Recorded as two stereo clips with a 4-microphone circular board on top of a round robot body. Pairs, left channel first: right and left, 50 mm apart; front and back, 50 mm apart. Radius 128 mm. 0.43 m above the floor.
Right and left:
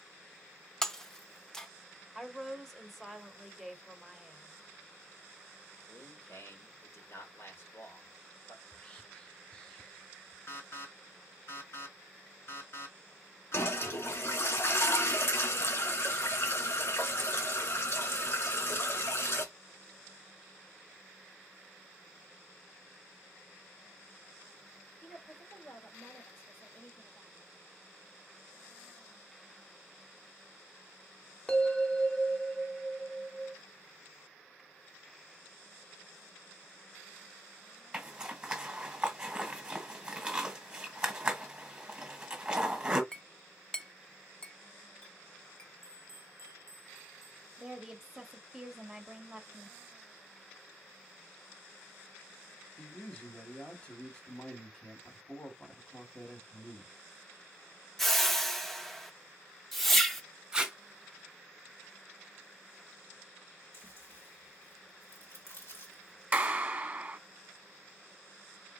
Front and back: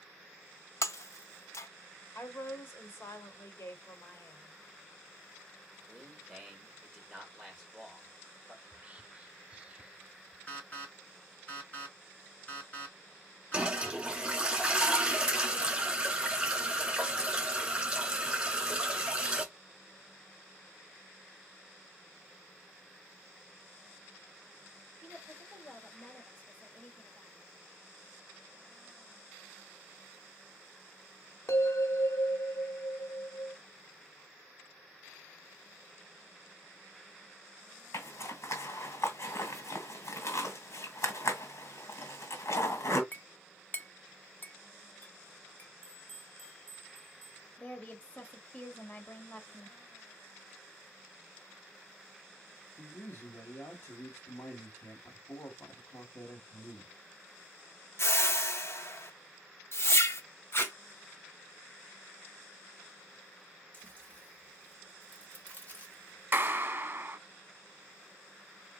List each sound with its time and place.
0.8 s breaking glass: 10° right, 0.7 m
2.1 s a woman speaking: straight ahead, 1.6 m
5.9 s a man speaking: 80° right, 2.5 m
8.7 s whispering: 140° right, 1.2 m
10.5 s an alarm: 60° right, 3 m
13.5 s a toilet flushing: 110° right, 1.7 m
25.0 s a woman speaking: 55° right, 2 m
31.5 s a bell: 15° right, 1.5 m
37.9 s a zipper: 15° left, 1.5 m
43.1 s a clink: 25° right, 0.8 m
45.8 s a bell: 100° right, 2 m
47.6 s a woman speaking: 15° left, 1.3 m
52.8 s a man speaking: 30° right, 1.9 m
58.0 s a whoosh: 5° right, 0.9 m
60.5 s tape being pulled: 15° left, 1.7 m
63.7 s chewing: 60° right, 2.5 m
66.3 s a clap: 145° left, 1.0 m